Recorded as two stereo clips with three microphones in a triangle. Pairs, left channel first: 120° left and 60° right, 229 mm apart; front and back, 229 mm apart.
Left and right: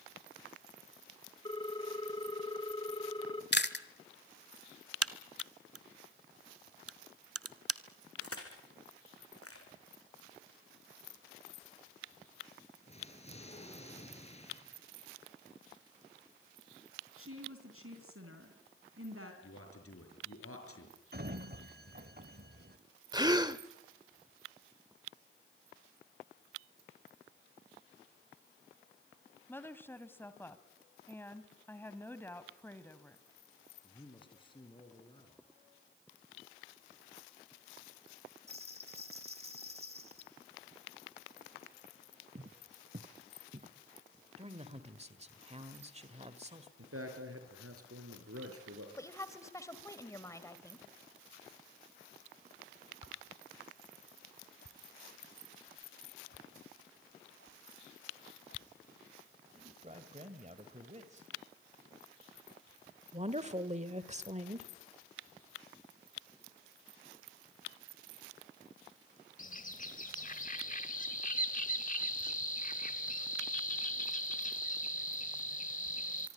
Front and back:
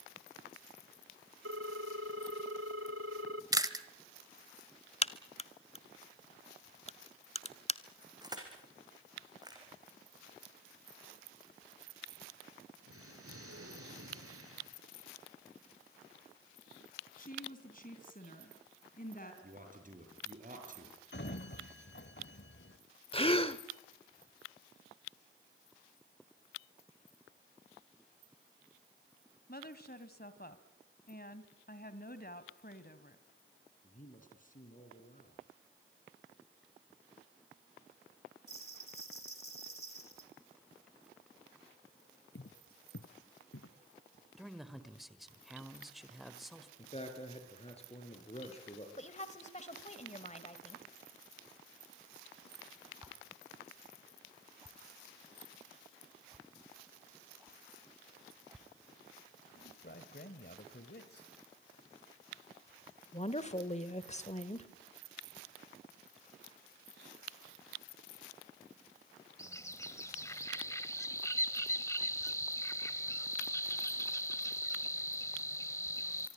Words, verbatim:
She was the chief sinner, in that you ought to do it. You ought to. Mother shut herself up, and I have no doubt prayed over it. You must have seen all around. During the hunting season, hounds should have self. In fact, I had perhaps borne a grudge for what. But you had some special point in your mind, I think. Drive Granny out of her wits. Wonderful, Leah exclaimed.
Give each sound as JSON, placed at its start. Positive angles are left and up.
{"t": 1.4, "sound": "a ringtone", "azimuth_deg": -175, "distance_m": 1.0}
{"t": 3.5, "sound": "chewing", "azimuth_deg": 110, "distance_m": 1.3}
{"t": 5.0, "sound": "a crack", "azimuth_deg": -65, "distance_m": 0.8}
{"t": 8.2, "sound": "crushing", "azimuth_deg": 105, "distance_m": 4.5}
{"t": 12.9, "sound": "an explosion", "azimuth_deg": 180, "distance_m": 4.5}
{"t": 17.2, "sound": "a woman speaking", "azimuth_deg": -50, "distance_m": 3.0}
{"t": 19.4, "sound": "a man speaking", "azimuth_deg": 125, "distance_m": 5.5}
{"t": 21.1, "sound": "a sliding door", "azimuth_deg": -25, "distance_m": 0.9}
{"t": 23.1, "sound": "a gasp", "azimuth_deg": -15, "distance_m": 0.9}
{"t": 29.5, "sound": "a woman speaking", "azimuth_deg": 40, "distance_m": 1.9}
{"t": 33.8, "sound": "a man speaking", "azimuth_deg": 50, "distance_m": 4.0}
{"t": 38.5, "sound": "a bell", "azimuth_deg": -15, "distance_m": 2.5}
{"t": 42.4, "sound": "footsteps", "azimuth_deg": -5, "distance_m": 0.5}
{"t": 44.4, "sound": "a man speaking", "azimuth_deg": -90, "distance_m": 1.6}
{"t": 46.8, "sound": "a man speaking", "azimuth_deg": -65, "distance_m": 5.0}
{"t": 49.0, "sound": "a woman speaking", "azimuth_deg": 45, "distance_m": 1.8}
{"t": 53.0, "sound": "a whoosh", "azimuth_deg": 105, "distance_m": 1.6}
{"t": 59.5, "sound": "a man speaking", "azimuth_deg": -10, "distance_m": 1.9}
{"t": 63.1, "sound": "a woman speaking", "azimuth_deg": -30, "distance_m": 1.2}
{"t": 69.4, "sound": "a bird", "azimuth_deg": 75, "distance_m": 1.0}